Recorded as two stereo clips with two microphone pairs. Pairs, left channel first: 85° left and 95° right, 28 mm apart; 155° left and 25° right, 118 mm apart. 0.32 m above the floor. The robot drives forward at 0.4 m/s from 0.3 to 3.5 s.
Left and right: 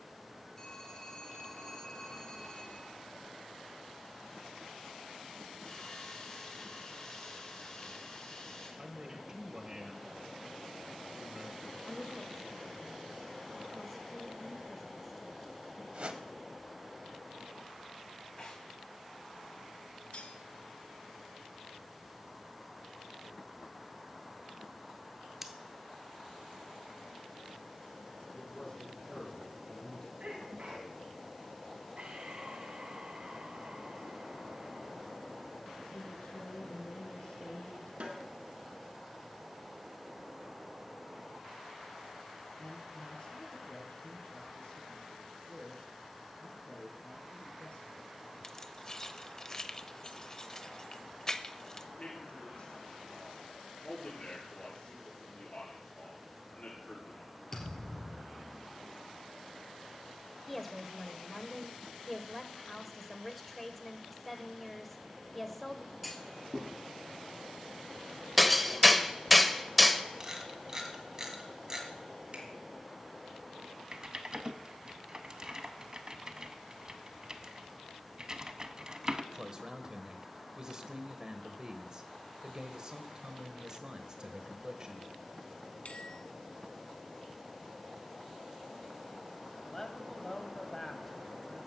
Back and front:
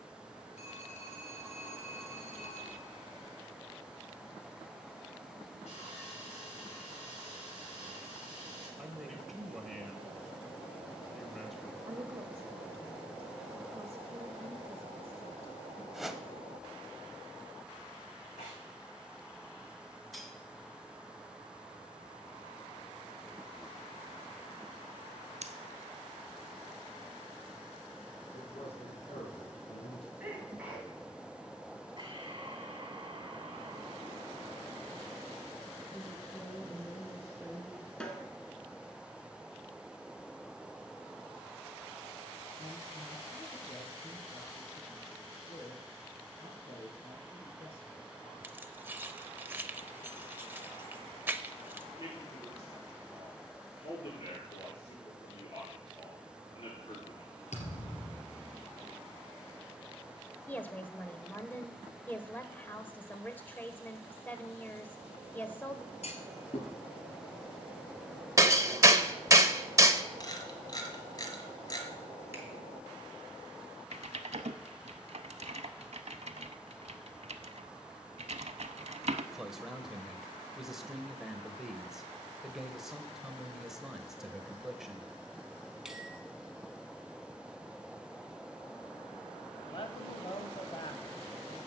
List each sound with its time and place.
0.6 s a phone ringing: 150° left, 2.5 m; by 3.0 s 160° left, 3.5 m
5.7 s sawing: 145° left, 4 m
8.8 s a man speaking: 115° right, 1.4 m
11.8 s a woman speaking: straight ahead, 1.0 m
15.9 s a whoosh: 115° right, 0.8 m
18.4 s tearing paper: 150° left, 5 m
20.1 s cutlery clinking: 70° left, 1.4 m
25.4 s scissors: 20° right, 0.9 m
28.3 s a man speaking: 145° left, 3.5 m
30.2 s a sneeze: 100° right, 2.5 m
32.0 s breathing: 65° right, 2.5 m
35.9 s a woman speaking: 70° left, 3 m
38.0 s a snare drum: 125° right, 1.8 m
42.6 s a man speaking: 125° left, 5.5 m
48.4 s keys jangling: 35° left, 0.6 m
52.0 s a man speaking: 135° left, 6 m
57.5 s a thud: 160° left, 3 m
60.5 s a woman speaking: 170° left, 0.9 m
66.0 s a clunk: straight behind, 1.6 m
68.4 s hammering: 10° right, 0.6 m
70.2 s a camera shutter: 155° right, 1.8 m
72.3 s a finger snap: 90° right, 2.5 m
73.9 s typing on a keyboard: 40° right, 0.7 m
79.3 s a man speaking: 110° right, 0.9 m
85.8 s a bell: 60° left, 1.0 m
89.7 s a woman speaking: 160° left, 1.6 m